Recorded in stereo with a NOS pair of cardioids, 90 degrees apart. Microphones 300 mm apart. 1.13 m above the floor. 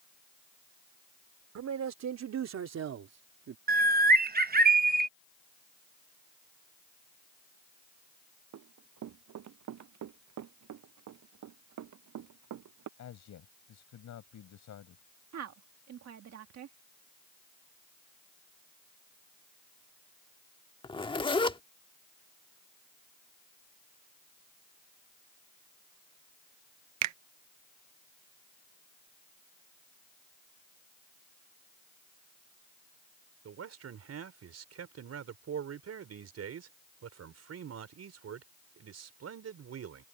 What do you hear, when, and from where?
1.6 s a man speaking: 60° right; by 3.6 s 55° right
3.7 s a bird: 30° right
8.5 s running footsteps: 70° right
13.0 s a man speaking: 65° left
15.3 s a woman speaking: 60° right
20.8 s a zipper: 15° left
27.0 s a finger snap: 70° right
33.5 s a man speaking: 55° right